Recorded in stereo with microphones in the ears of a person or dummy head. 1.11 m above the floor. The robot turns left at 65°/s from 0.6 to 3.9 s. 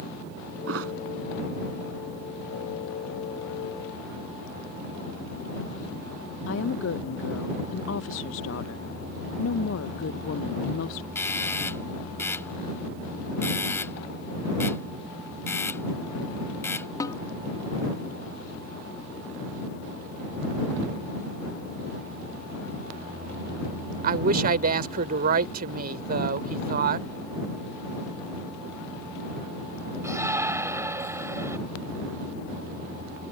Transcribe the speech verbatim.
I am a Gurton girl, an officer's daughter. No more a good woman than most. I wish I'd ask her to write to me, though, he thought.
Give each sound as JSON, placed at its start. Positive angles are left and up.
{"t": 0.7, "sound": "a thud", "side_deg": -75}
{"t": 6.5, "sound": "a woman speaking", "side_deg": 65}
{"t": 11.2, "sound": "a doorbell", "side_deg": 15}
{"t": 17.0, "sound": "a snare drum", "side_deg": 20}
{"t": 24.0, "sound": "a woman speaking", "side_deg": -40}
{"t": 30.0, "sound": "a shout", "side_deg": -10}